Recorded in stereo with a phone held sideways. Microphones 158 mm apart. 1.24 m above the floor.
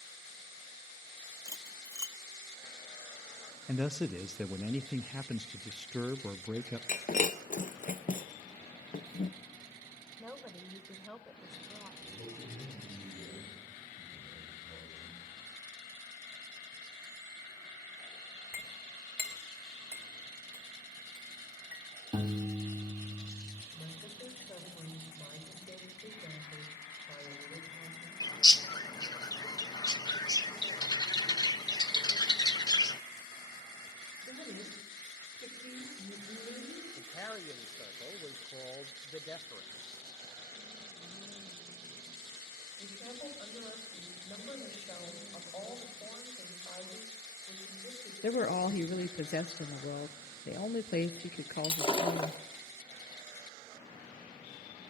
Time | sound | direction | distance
1.4 | cutlery clinking | 20° left (ahead or behind) | 0.8 m
3.7 | a man speaking | 5° right (ahead or behind) | 0.5 m
6.9 | breaking glass | 55° left (ahead or behind) | 0.5 m
10.2 | a woman speaking | 5° left (ahead or behind) | 1.3 m
12.0 | a man speaking | 50° left (ahead or behind) | 7 m
18.5 | a clink | 70° left (ahead or behind) | 3.5 m
22.1 | a piano | 25° right (ahead or behind) | 1.2 m
23.7 | a woman speaking | 40° left (ahead or behind) | 5 m
28.2 | a bird | 25° left (ahead or behind) | 0.6 m
34.2 | a woman speaking | 70° left (ahead or behind) | 5 m
37.0 | a man speaking | 15° left (ahead or behind) | 0.6 m
42.8 | a woman speaking | 40° left (ahead or behind) | 5.5 m
48.2 | a woman speaking | 75° left (ahead or behind) | 0.6 m
51.6 | breaking glass | 30° left (ahead or behind) | 1.7 m